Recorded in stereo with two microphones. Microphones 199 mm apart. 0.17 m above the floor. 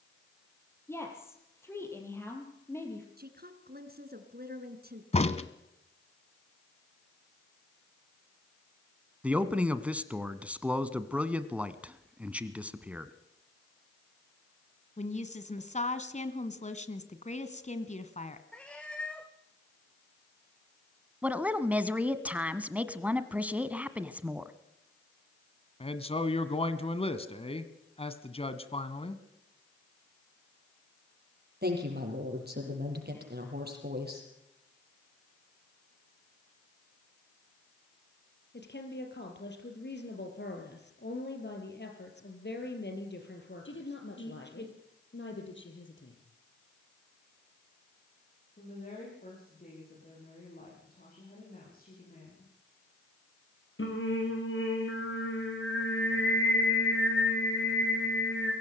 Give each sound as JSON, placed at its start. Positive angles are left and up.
{"t": 0.9, "sound": "a woman speaking", "side_deg": 10, "distance_m": 4.0}
{"t": 3.2, "sound": "a woman speaking", "side_deg": -50, "distance_m": 2.5}
{"t": 5.1, "sound": "a crack", "side_deg": 30, "distance_m": 1.1}
{"t": 9.2, "sound": "a man speaking", "side_deg": -5, "distance_m": 1.2}
{"t": 15.0, "sound": "a woman speaking", "side_deg": 35, "distance_m": 1.6}
{"t": 18.5, "sound": "a cat meowing", "side_deg": 5, "distance_m": 2.0}
{"t": 21.2, "sound": "a woman speaking", "side_deg": -5, "distance_m": 1.2}
{"t": 25.8, "sound": "a man speaking", "side_deg": 30, "distance_m": 1.5}
{"t": 31.6, "sound": "a woman speaking", "side_deg": -55, "distance_m": 6.0}
{"t": 38.5, "sound": "a woman speaking", "side_deg": 60, "distance_m": 4.5}
{"t": 43.6, "sound": "a woman speaking", "side_deg": 70, "distance_m": 5.0}
{"t": 48.6, "sound": "a woman speaking", "side_deg": 45, "distance_m": 8.5}
{"t": 53.8, "sound": "singing", "side_deg": 85, "distance_m": 5.5}